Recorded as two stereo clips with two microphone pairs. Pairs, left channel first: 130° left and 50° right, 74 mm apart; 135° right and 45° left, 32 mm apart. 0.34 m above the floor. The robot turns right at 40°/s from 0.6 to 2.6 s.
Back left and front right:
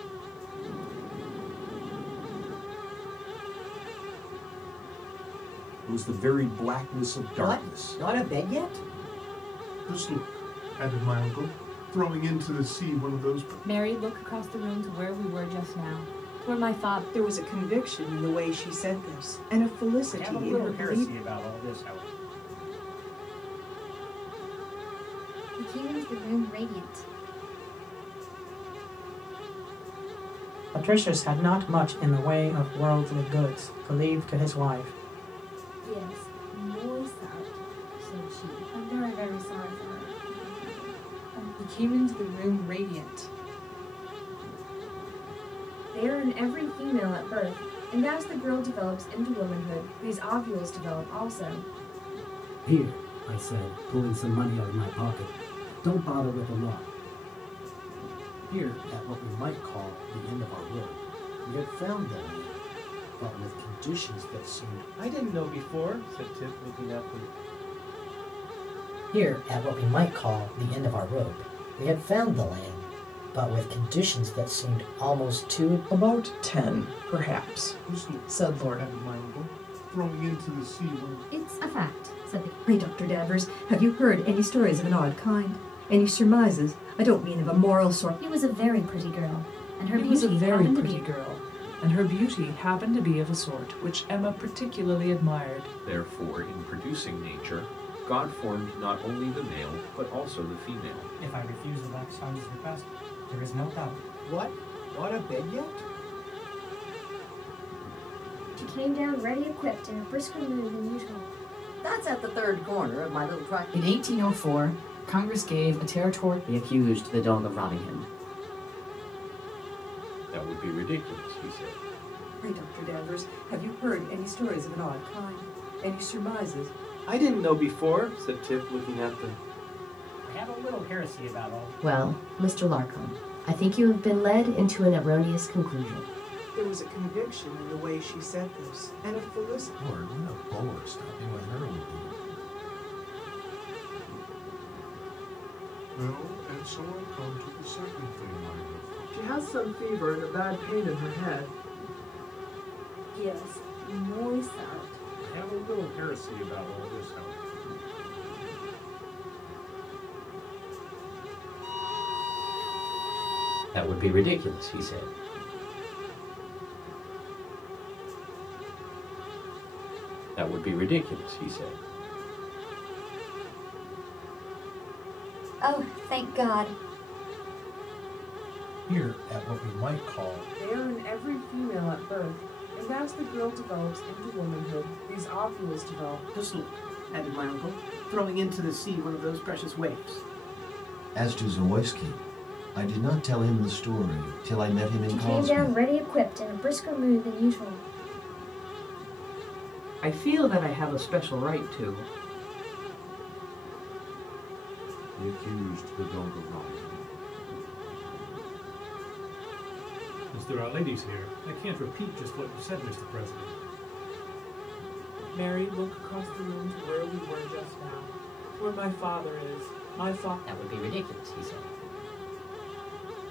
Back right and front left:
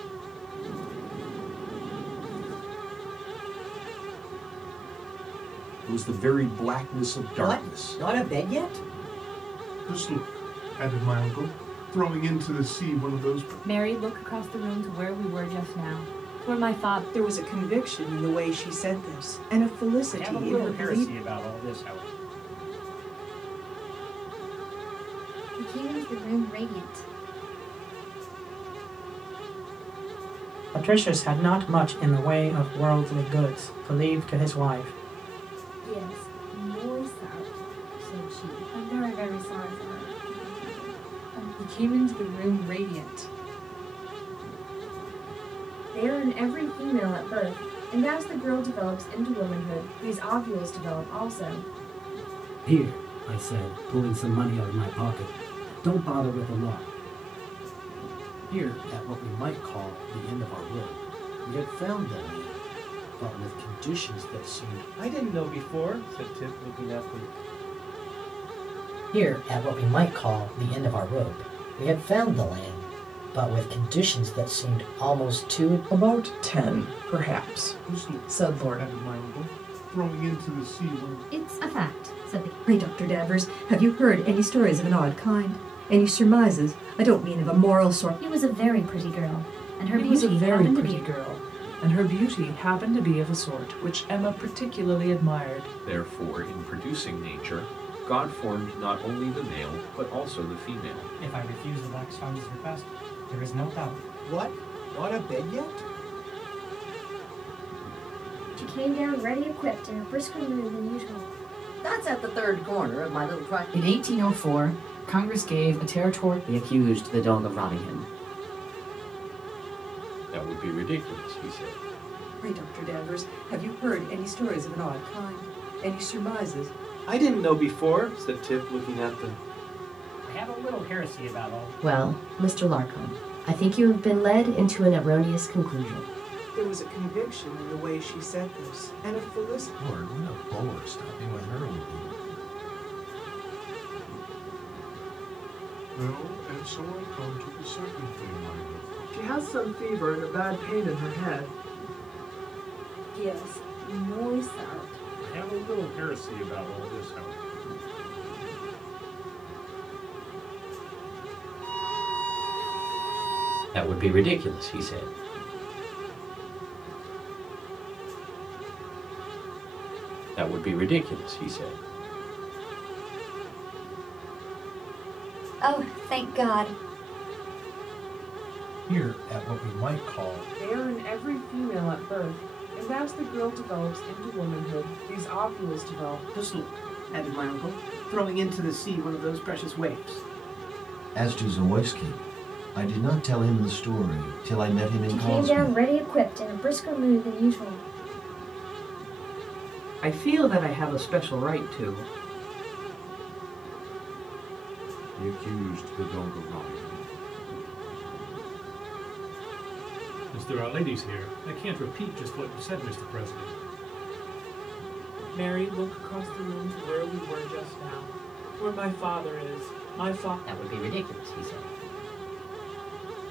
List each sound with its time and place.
5.9 s a man speaking: 65° right, 1.1 m
7.4 s a man speaking: 90° right, 1.0 m
9.9 s a man speaking: 105° right, 1.9 m
13.6 s a woman speaking: 140° right, 1.6 m
17.1 s a woman speaking: 10° left, 1.0 m
20.1 s a man speaking: 135° left, 1.7 m
25.6 s a woman speaking: 120° right, 0.9 m
30.7 s a man speaking: 65° right, 1.0 m
35.8 s a woman speaking: 175° right, 1.2 m
38.7 s a woman speaking: 165° right, 1.8 m
41.6 s a woman speaking: 35° left, 0.8 m
45.9 s a woman speaking: 140° right, 1.1 m
52.7 s a man speaking: 110° left, 1.2 m
58.5 s a man speaking: 135° left, 1.7 m
65.0 s a man speaking: 10° left, 1.4 m
69.1 s a man speaking: 105° right, 1.8 m
75.9 s a woman speaking: 70° left, 0.9 m
77.9 s a man speaking: 150° right, 1.4 m
81.3 s a woman speaking: 10° right, 1.1 m
82.7 s a woman speaking: 80° left, 1.1 m
88.2 s a woman speaking: 95° right, 1.4 m
90.0 s a woman speaking: 140° right, 0.9 m
95.9 s a man speaking: 105° right, 1.1 m
101.2 s a man speaking: 175° right, 2 m
104.2 s a man speaking: 135° left, 0.9 m
108.6 s a woman speaking: 25° left, 1.0 m
111.8 s a woman speaking: 90° right, 1.3 m
113.7 s a man speaking: 145° right, 1.5 m
116.5 s a man speaking: 165° right, 1.2 m
120.3 s a man speaking: 140° left, 0.9 m
122.4 s a woman speaking: 130° left, 1.4 m
127.1 s a man speaking: 75° right, 0.8 m
130.2 s a man speaking: 170° right, 1.8 m
131.8 s a woman speaking: 10° left, 1.1 m
136.6 s a woman speaking: 75° right, 1.1 m
139.8 s a man speaking: 170° right, 1.9 m
145.9 s a man speaking: 175° right, 1.9 m
149.1 s a woman speaking: 165° left, 1.9 m
153.1 s a woman speaking: straight behind, 1.6 m
155.2 s a man speaking: 110° left, 1.3 m
161.6 s a violin: 95° right, 0.6 m
163.7 s a man speaking: 120° left, 1.3 m
170.4 s a man speaking: 130° left, 0.9 m
175.6 s a woman speaking: 75° right, 1.1 m
178.9 s a man speaking: 125° right, 1.7 m
180.6 s a woman speaking: 175° left, 1.5 m
186.3 s a man speaking: 105° right, 1.9 m
191.2 s a man speaking: 125° right, 1.8 m
195.1 s a woman speaking: 130° right, 1.1 m
200.0 s a man speaking: 15° left, 1.1 m
205.2 s a man speaking: 110° left, 1.2 m
210.3 s a man speaking: 80° right, 1.6 m
215.3 s a woman speaking: 160° left, 1.4 m
220.5 s a man speaking: 145° right, 1.3 m